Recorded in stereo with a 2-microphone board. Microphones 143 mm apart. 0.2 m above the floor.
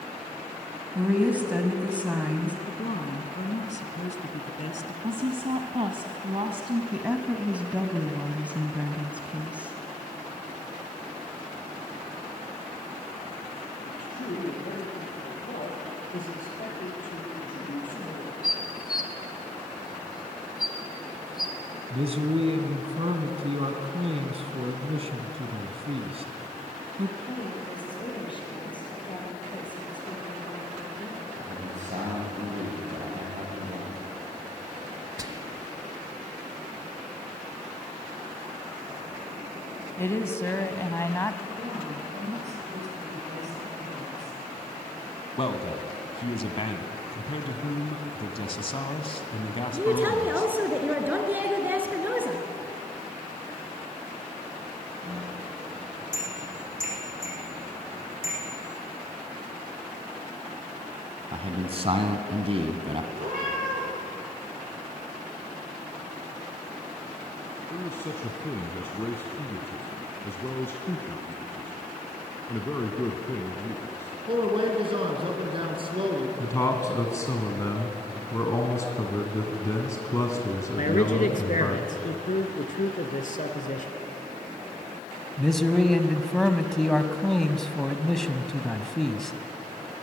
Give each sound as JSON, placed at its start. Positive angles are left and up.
{"t": 0.9, "sound": "a woman speaking", "side_deg": -10, "distance_m": 1.5}
{"t": 2.7, "sound": "a woman speaking", "side_deg": 55, "distance_m": 2.0}
{"t": 5.0, "sound": "a woman speaking", "side_deg": -40, "distance_m": 1.3}
{"t": 6.9, "sound": "a woman speaking", "side_deg": -10, "distance_m": 1.1}
{"t": 13.8, "sound": "a man speaking", "side_deg": 65, "distance_m": 5.0}
{"t": 18.4, "sound": "dishes clattering", "side_deg": 30, "distance_m": 2.5}
{"t": 21.9, "sound": "a man speaking", "side_deg": -45, "distance_m": 1.9}
{"t": 27.3, "sound": "a woman speaking", "side_deg": 35, "distance_m": 6.0}
{"t": 31.4, "sound": "a man speaking", "side_deg": -60, "distance_m": 6.0}
{"t": 35.2, "sound": "whispering", "side_deg": -25, "distance_m": 1.0}
{"t": 40.0, "sound": "a woman speaking", "side_deg": 20, "distance_m": 1.1}
{"t": 41.5, "sound": "a woman speaking", "side_deg": -50, "distance_m": 8.5}
{"t": 45.4, "sound": "a man speaking", "side_deg": 40, "distance_m": 1.5}
{"t": 49.7, "sound": "a woman speaking", "side_deg": -15, "distance_m": 2.5}
{"t": 55.0, "sound": "a bicycle bell", "side_deg": -20, "distance_m": 7.0}
{"t": 61.3, "sound": "a man speaking", "side_deg": -45, "distance_m": 1.7}
{"t": 63.1, "sound": "a cat meowing", "side_deg": -75, "distance_m": 9.0}
{"t": 67.7, "sound": "a man speaking", "side_deg": 15, "distance_m": 1.5}
{"t": 74.3, "sound": "a man speaking", "side_deg": -40, "distance_m": 3.0}
{"t": 76.4, "sound": "a man speaking", "side_deg": 20, "distance_m": 2.0}
{"t": 80.8, "sound": "a man speaking", "side_deg": 65, "distance_m": 2.0}
{"t": 85.4, "sound": "a man speaking", "side_deg": 0, "distance_m": 1.1}